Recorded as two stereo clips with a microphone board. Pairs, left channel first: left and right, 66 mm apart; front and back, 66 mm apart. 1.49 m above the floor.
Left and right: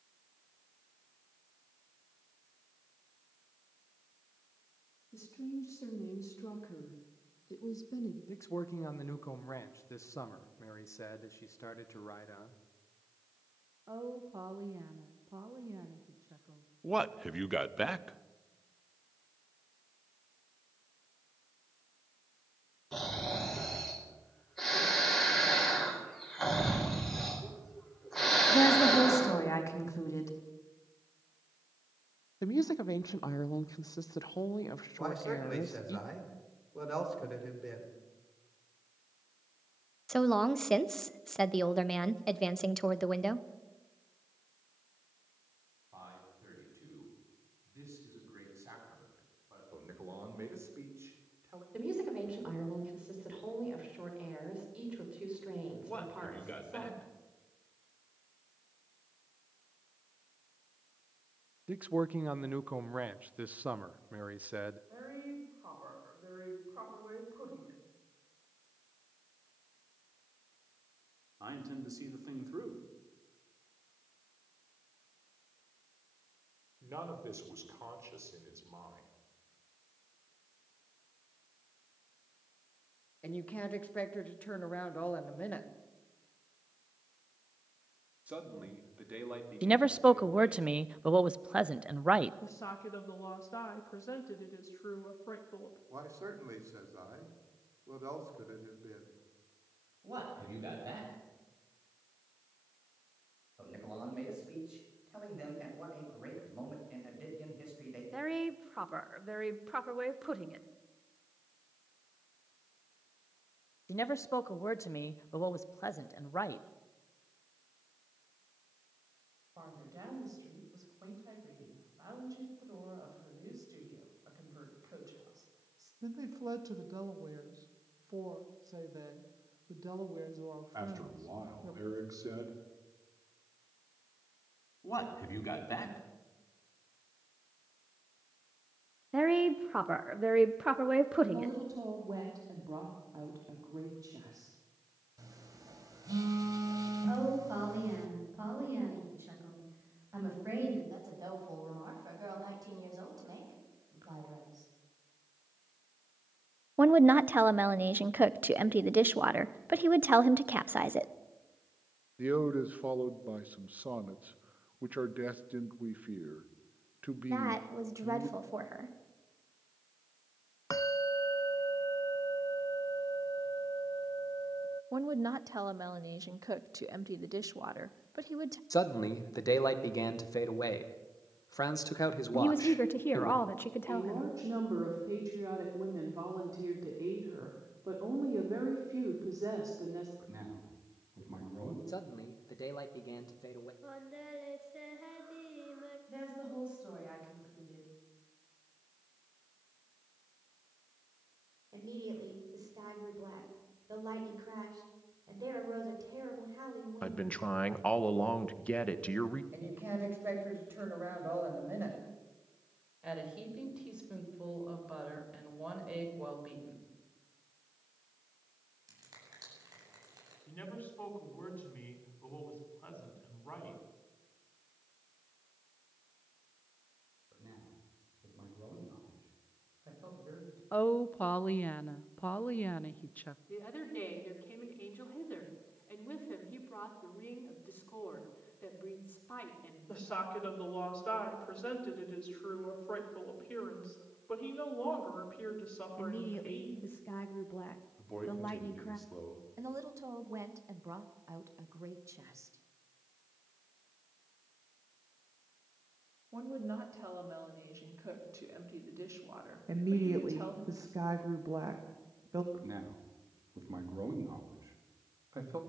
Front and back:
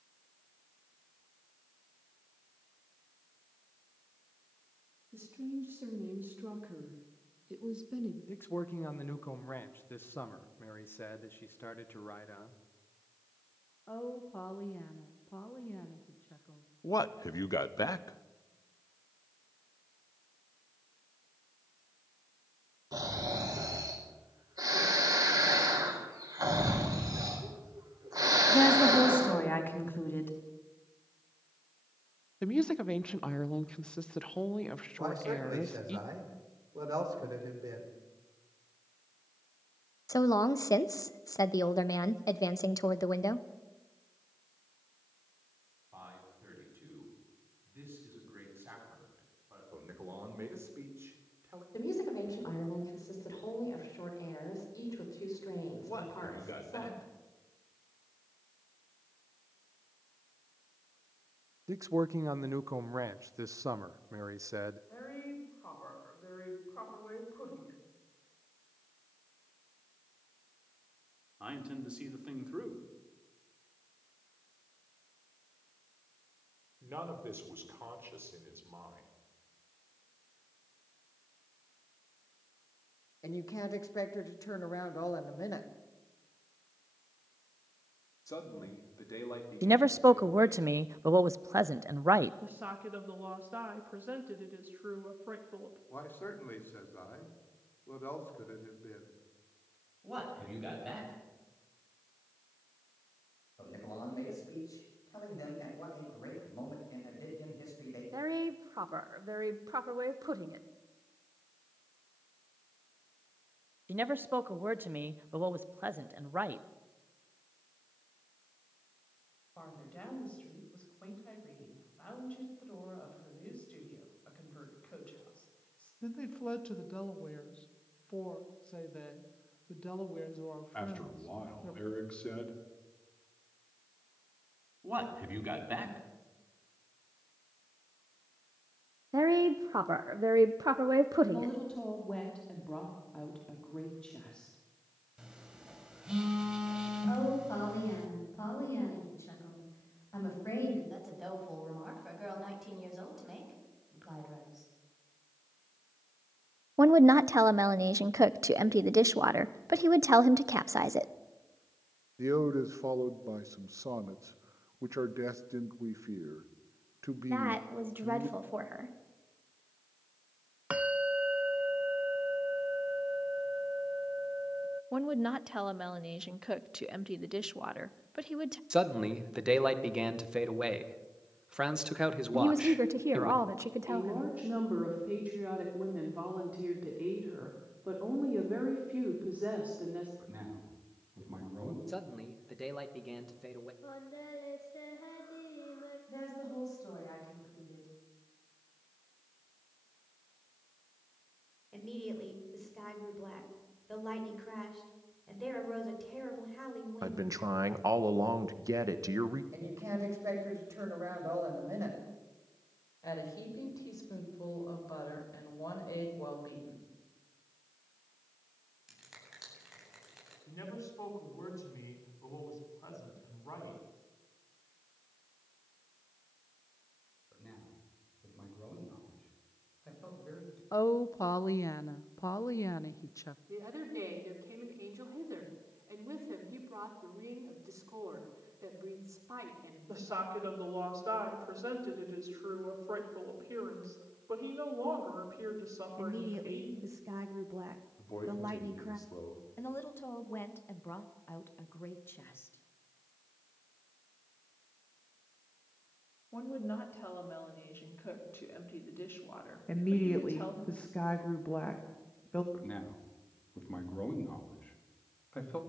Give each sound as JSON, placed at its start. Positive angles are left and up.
{"t": 5.1, "sound": "a woman speaking", "azimuth_deg": 130, "distance_m": 3.5}
{"t": 8.3, "sound": "a man speaking", "azimuth_deg": 50, "distance_m": 1.3}
{"t": 13.9, "sound": "a woman speaking", "azimuth_deg": -60, "distance_m": 1.7}
{"t": 16.8, "sound": "a man speaking", "azimuth_deg": -5, "distance_m": 0.8}
{"t": 22.9, "sound": "snoring", "azimuth_deg": 175, "distance_m": 5.5}
{"t": 28.5, "sound": "a woman speaking", "azimuth_deg": 55, "distance_m": 3.5}
{"t": 32.4, "sound": "a woman speaking", "azimuth_deg": 75, "distance_m": 0.9}
{"t": 35.0, "sound": "a man speaking", "azimuth_deg": -175, "distance_m": 4.5}
{"t": 40.1, "sound": "a woman speaking", "azimuth_deg": 5, "distance_m": 1.1}
{"t": 45.9, "sound": "a man speaking", "azimuth_deg": -130, "distance_m": 9.5}
{"t": 49.7, "sound": "a man speaking", "azimuth_deg": -135, "distance_m": 4.5}
{"t": 51.7, "sound": "a woman speaking", "azimuth_deg": -20, "distance_m": 5.5}
{"t": 55.8, "sound": "a man speaking", "azimuth_deg": 20, "distance_m": 5.0}
{"t": 61.7, "sound": "a man speaking", "azimuth_deg": -155, "distance_m": 0.7}
{"t": 64.9, "sound": "a woman speaking", "azimuth_deg": -55, "distance_m": 7.0}
{"t": 71.4, "sound": "a man speaking", "azimuth_deg": -110, "distance_m": 3.5}
{"t": 76.8, "sound": "a man speaking", "azimuth_deg": -130, "distance_m": 4.0}
{"t": 83.2, "sound": "a woman speaking", "azimuth_deg": 25, "distance_m": 1.9}
{"t": 88.3, "sound": "a man speaking", "azimuth_deg": -25, "distance_m": 4.0}
{"t": 89.6, "sound": "a man speaking", "azimuth_deg": -160, "distance_m": 0.5}
{"t": 92.4, "sound": "a woman speaking", "azimuth_deg": 120, "distance_m": 1.8}
{"t": 95.9, "sound": "a man speaking", "azimuth_deg": -55, "distance_m": 3.5}
{"t": 100.0, "sound": "a man speaking", "azimuth_deg": -95, "distance_m": 8.0}
{"t": 103.6, "sound": "a man speaking", "azimuth_deg": -15, "distance_m": 9.5}
{"t": 108.1, "sound": "a woman speaking", "azimuth_deg": -175, "distance_m": 1.3}
{"t": 113.9, "sound": "a man speaking", "azimuth_deg": 125, "distance_m": 0.8}
{"t": 119.6, "sound": "a woman speaking", "azimuth_deg": -70, "distance_m": 7.0}
{"t": 126.0, "sound": "a woman speaking", "azimuth_deg": -75, "distance_m": 2.0}
{"t": 130.7, "sound": "a man speaking", "azimuth_deg": -75, "distance_m": 3.5}
{"t": 134.8, "sound": "a man speaking", "azimuth_deg": 120, "distance_m": 4.0}
{"t": 139.1, "sound": "a woman speaking", "azimuth_deg": -165, "distance_m": 0.7}
{"t": 141.3, "sound": "a woman speaking", "azimuth_deg": -75, "distance_m": 3.0}
{"t": 145.2, "sound": "a phone buzzing", "azimuth_deg": -105, "distance_m": 4.0}
{"t": 147.1, "sound": "a woman speaking", "azimuth_deg": -40, "distance_m": 10.0}
{"t": 150.9, "sound": "a woman speaking", "azimuth_deg": -95, "distance_m": 8.0}
{"t": 156.8, "sound": "a woman speaking", "azimuth_deg": -145, "distance_m": 0.7}
{"t": 162.2, "sound": "a man speaking", "azimuth_deg": -150, "distance_m": 1.0}
{"t": 167.3, "sound": "a woman speaking", "azimuth_deg": -125, "distance_m": 2.0}
{"t": 170.7, "sound": "a bell", "azimuth_deg": 110, "distance_m": 0.5}
{"t": 174.9, "sound": "a woman speaking", "azimuth_deg": -100, "distance_m": 0.7}
{"t": 178.7, "sound": "a man speaking", "azimuth_deg": 105, "distance_m": 1.6}
{"t": 182.3, "sound": "a woman speaking", "azimuth_deg": 140, "distance_m": 1.3}
{"t": 183.9, "sound": "a woman speaking", "azimuth_deg": -115, "distance_m": 3.0}
{"t": 190.2, "sound": "a man speaking", "azimuth_deg": -130, "distance_m": 8.5}
{"t": 191.9, "sound": "a man speaking", "azimuth_deg": 85, "distance_m": 1.4}
{"t": 193.8, "sound": "singing", "azimuth_deg": -10, "distance_m": 3.5}
{"t": 196.1, "sound": "a woman speaking", "azimuth_deg": -15, "distance_m": 9.5}
{"t": 201.7, "sound": "a woman speaking", "azimuth_deg": -90, "distance_m": 6.0}
{"t": 207.0, "sound": "a man speaking", "azimuth_deg": 160, "distance_m": 1.3}
{"t": 209.5, "sound": "a woman speaking", "azimuth_deg": -145, "distance_m": 8.0}
{"t": 213.0, "sound": "a woman speaking", "azimuth_deg": -15, "distance_m": 6.0}
{"t": 218.9, "sound": "a finger snap", "azimuth_deg": -95, "distance_m": 9.5}
{"t": 220.5, "sound": "a man speaking", "azimuth_deg": 25, "distance_m": 6.0}
{"t": 227.3, "sound": "a man speaking", "azimuth_deg": -80, "distance_m": 7.5}
{"t": 230.7, "sound": "a woman speaking", "azimuth_deg": 25, "distance_m": 0.8}
{"t": 233.5, "sound": "a woman speaking", "azimuth_deg": 150, "distance_m": 5.5}
{"t": 239.9, "sound": "a woman speaking", "azimuth_deg": 160, "distance_m": 4.5}
{"t": 246.0, "sound": "a woman speaking", "azimuth_deg": 145, "distance_m": 1.4}
{"t": 248.0, "sound": "a man speaking", "azimuth_deg": 0, "distance_m": 4.0}
{"t": 249.6, "sound": "a woman speaking", "azimuth_deg": -50, "distance_m": 2.0}
{"t": 256.3, "sound": "a woman speaking", "azimuth_deg": -50, "distance_m": 4.0}
{"t": 259.7, "sound": "a woman speaking", "azimuth_deg": -70, "distance_m": 1.7}
{"t": 262.5, "sound": "a man speaking", "azimuth_deg": -65, "distance_m": 3.0}